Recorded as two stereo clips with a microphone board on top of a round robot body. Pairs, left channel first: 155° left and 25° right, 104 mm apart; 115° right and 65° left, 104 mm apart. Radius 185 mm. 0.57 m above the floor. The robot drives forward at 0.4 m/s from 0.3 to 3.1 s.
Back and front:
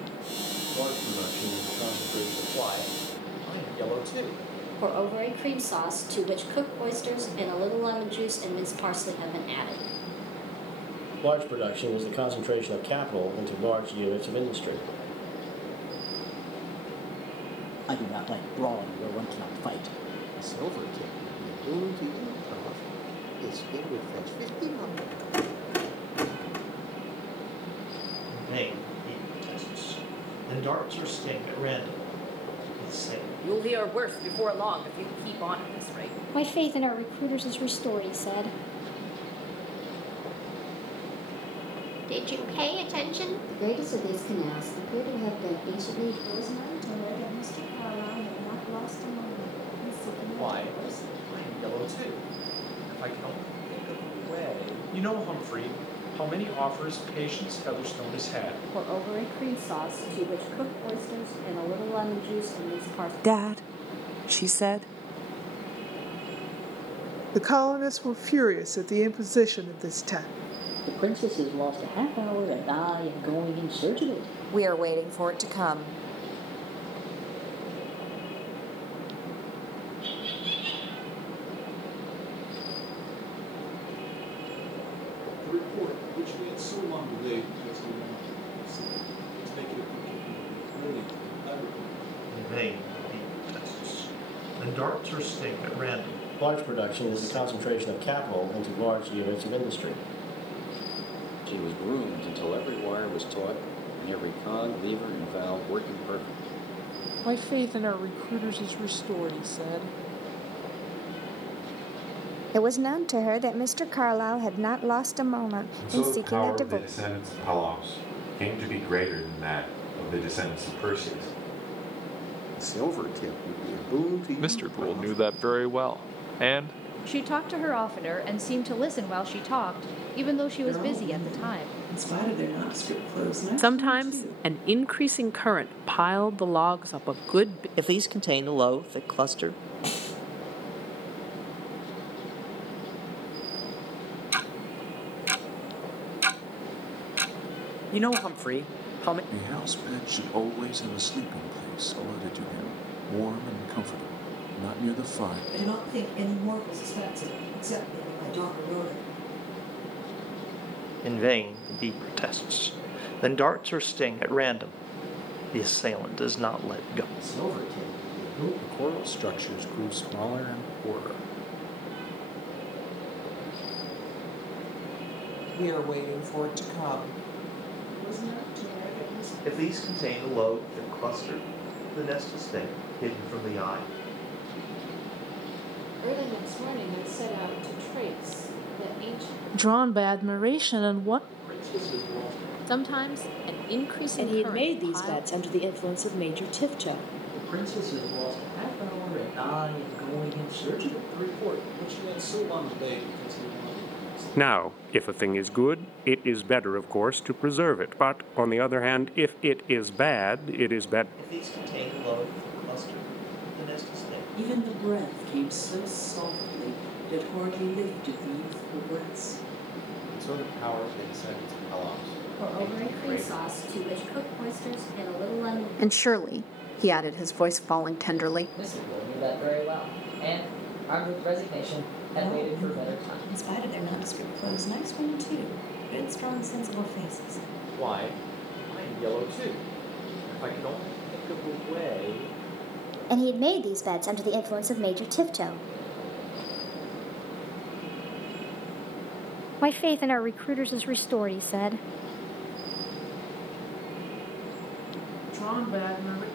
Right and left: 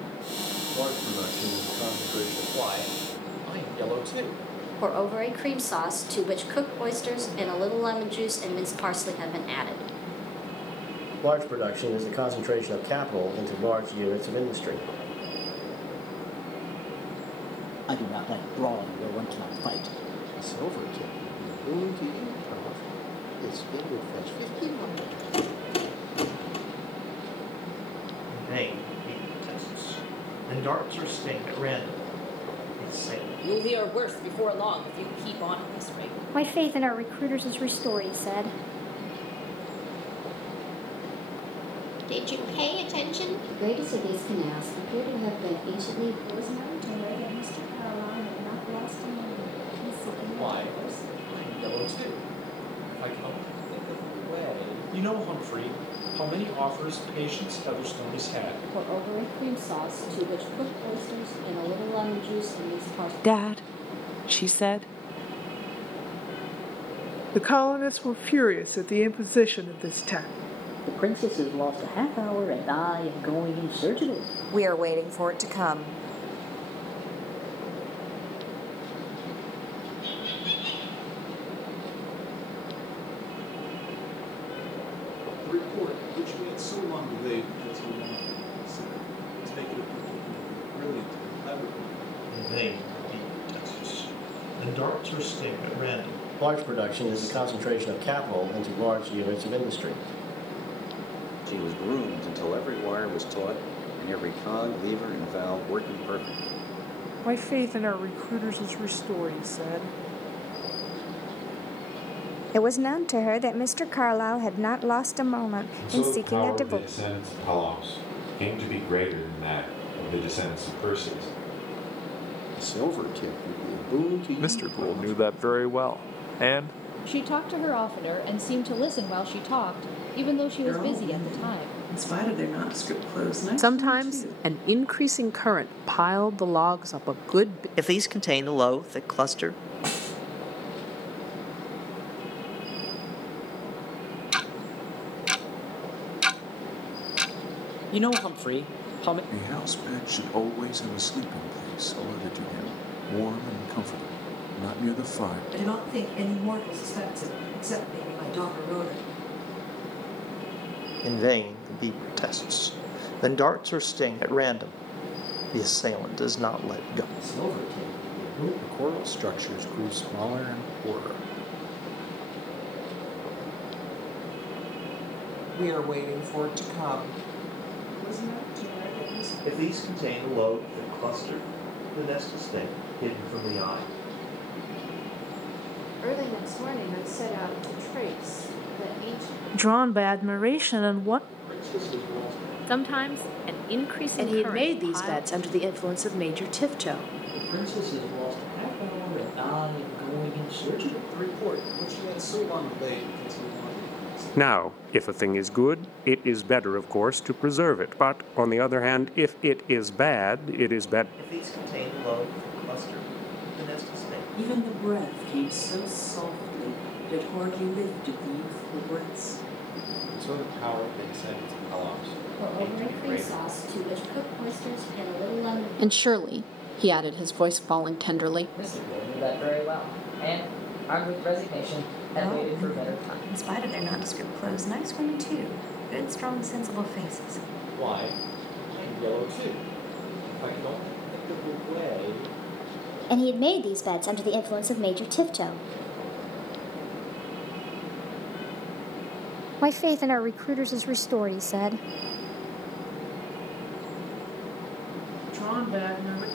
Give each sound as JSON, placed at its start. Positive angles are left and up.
{"t": 0.7, "sound": "a man speaking", "azimuth_deg": 10, "distance_m": 5.5}
{"t": 2.5, "sound": "a man speaking", "azimuth_deg": 110, "distance_m": 4.0}
{"t": 4.8, "sound": "a woman speaking", "azimuth_deg": -20, "distance_m": 3.0}
{"t": 11.2, "sound": "a man speaking", "azimuth_deg": 5, "distance_m": 3.0}
{"t": 17.9, "sound": "a man speaking", "azimuth_deg": -150, "distance_m": 1.6}
{"t": 20.4, "sound": "a man speaking", "azimuth_deg": -70, "distance_m": 2.5}
{"t": 25.0, "sound": "a rattle", "azimuth_deg": -130, "distance_m": 2.5}
{"t": 28.3, "sound": "a man speaking", "azimuth_deg": -5, "distance_m": 7.0}
{"t": 33.4, "sound": "a woman speaking", "azimuth_deg": -95, "distance_m": 3.5}
{"t": 36.3, "sound": "a woman speaking", "azimuth_deg": 140, "distance_m": 1.9}
{"t": 42.1, "sound": "a woman speaking", "azimuth_deg": -100, "distance_m": 4.0}
{"t": 43.5, "sound": "a woman speaking", "azimuth_deg": 105, "distance_m": 3.0}
{"t": 46.2, "sound": "a woman speaking", "azimuth_deg": 105, "distance_m": 6.5}
{"t": 50.4, "sound": "a man speaking", "azimuth_deg": 35, "distance_m": 5.5}
{"t": 54.9, "sound": "a man speaking", "azimuth_deg": 80, "distance_m": 5.0}
{"t": 58.7, "sound": "a woman speaking", "azimuth_deg": 50, "distance_m": 1.8}
{"t": 63.2, "sound": "a woman speaking", "azimuth_deg": -50, "distance_m": 0.6}
{"t": 67.3, "sound": "a woman speaking", "azimuth_deg": -50, "distance_m": 1.2}
{"t": 70.9, "sound": "a man speaking", "azimuth_deg": -45, "distance_m": 2.0}
{"t": 74.5, "sound": "a woman speaking", "azimuth_deg": 15, "distance_m": 1.4}
{"t": 80.0, "sound": "laughter", "azimuth_deg": -50, "distance_m": 8.0}
{"t": 85.4, "sound": "a man speaking", "azimuth_deg": -40, "distance_m": 8.0}
{"t": 92.3, "sound": "a man speaking", "azimuth_deg": -90, "distance_m": 7.0}
{"t": 96.4, "sound": "a man speaking", "azimuth_deg": 115, "distance_m": 4.0}
{"t": 101.5, "sound": "a man speaking", "azimuth_deg": -165, "distance_m": 1.9}
{"t": 107.2, "sound": "a woman speaking", "azimuth_deg": 10, "distance_m": 1.4}
{"t": 112.5, "sound": "a woman speaking", "azimuth_deg": -60, "distance_m": 0.7}
{"t": 115.8, "sound": "a man speaking", "azimuth_deg": -95, "distance_m": 5.0}
{"t": 122.6, "sound": "a man speaking", "azimuth_deg": -140, "distance_m": 2.0}
{"t": 124.4, "sound": "a man speaking", "azimuth_deg": -90, "distance_m": 0.6}
{"t": 127.1, "sound": "a woman speaking", "azimuth_deg": -115, "distance_m": 1.2}
{"t": 130.7, "sound": "a woman speaking", "azimuth_deg": -25, "distance_m": 9.5}
{"t": 133.6, "sound": "a woman speaking", "azimuth_deg": 35, "distance_m": 0.7}
{"t": 137.8, "sound": "a man speaking", "azimuth_deg": -20, "distance_m": 0.8}
{"t": 139.8, "sound": "a snare drum", "azimuth_deg": 135, "distance_m": 3.5}
{"t": 144.3, "sound": "ticking", "azimuth_deg": 0, "distance_m": 1.1}
{"t": 147.9, "sound": "a man speaking", "azimuth_deg": -135, "distance_m": 1.5}
{"t": 149.3, "sound": "a man speaking", "azimuth_deg": -65, "distance_m": 1.7}
{"t": 155.5, "sound": "a woman speaking", "azimuth_deg": -15, "distance_m": 7.0}
{"t": 161.0, "sound": "a man speaking", "azimuth_deg": -130, "distance_m": 1.4}
{"t": 167.2, "sound": "a man speaking", "azimuth_deg": -65, "distance_m": 7.0}
{"t": 168.6, "sound": "a man speaking", "azimuth_deg": 115, "distance_m": 2.0}
{"t": 175.6, "sound": "a woman speaking", "azimuth_deg": 110, "distance_m": 5.0}
{"t": 177.9, "sound": "a woman speaking", "azimuth_deg": -50, "distance_m": 7.5}
{"t": 179.4, "sound": "a man speaking", "azimuth_deg": 75, "distance_m": 4.0}
{"t": 186.0, "sound": "a woman speaking", "azimuth_deg": -50, "distance_m": 2.5}
{"t": 189.5, "sound": "a woman speaking", "azimuth_deg": 5, "distance_m": 0.9}
{"t": 191.3, "sound": "a man speaking", "azimuth_deg": 45, "distance_m": 8.5}
{"t": 192.7, "sound": "a woman speaking", "azimuth_deg": 180, "distance_m": 1.5}
{"t": 194.2, "sound": "a woman speaking", "azimuth_deg": 155, "distance_m": 2.0}
{"t": 197.3, "sound": "a man speaking", "azimuth_deg": 40, "distance_m": 6.5}
{"t": 201.1, "sound": "a man speaking", "azimuth_deg": -55, "distance_m": 4.5}
{"t": 204.4, "sound": "a man speaking", "azimuth_deg": -145, "distance_m": 0.6}
{"t": 211.2, "sound": "a man speaking", "azimuth_deg": 0, "distance_m": 5.0}
{"t": 214.4, "sound": "a woman speaking", "azimuth_deg": -40, "distance_m": 9.0}
{"t": 220.1, "sound": "a man speaking", "azimuth_deg": 105, "distance_m": 4.5}
{"t": 222.4, "sound": "a woman speaking", "azimuth_deg": 50, "distance_m": 8.5}
{"t": 225.8, "sound": "a woman speaking", "azimuth_deg": 100, "distance_m": 0.8}
{"t": 228.6, "sound": "a man speaking", "azimuth_deg": -45, "distance_m": 4.5}
{"t": 232.2, "sound": "a woman speaking", "azimuth_deg": 150, "distance_m": 3.5}
{"t": 237.8, "sound": "a man speaking", "azimuth_deg": 55, "distance_m": 3.0}
{"t": 243.1, "sound": "a woman speaking", "azimuth_deg": -70, "distance_m": 1.8}
{"t": 249.6, "sound": "a woman speaking", "azimuth_deg": 95, "distance_m": 0.7}
{"t": 255.3, "sound": "a woman speaking", "azimuth_deg": 90, "distance_m": 6.5}